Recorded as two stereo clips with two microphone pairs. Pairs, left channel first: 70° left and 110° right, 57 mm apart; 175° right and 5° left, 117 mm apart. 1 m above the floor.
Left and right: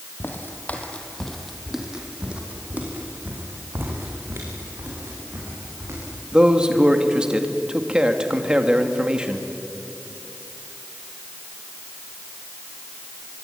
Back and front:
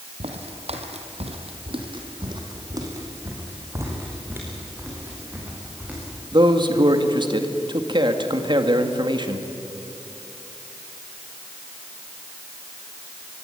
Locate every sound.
0.2 s footsteps: 30° left, 2.5 m; by 6.0 s 70° right, 8.5 m
6.3 s a man speaking: 40° right, 2 m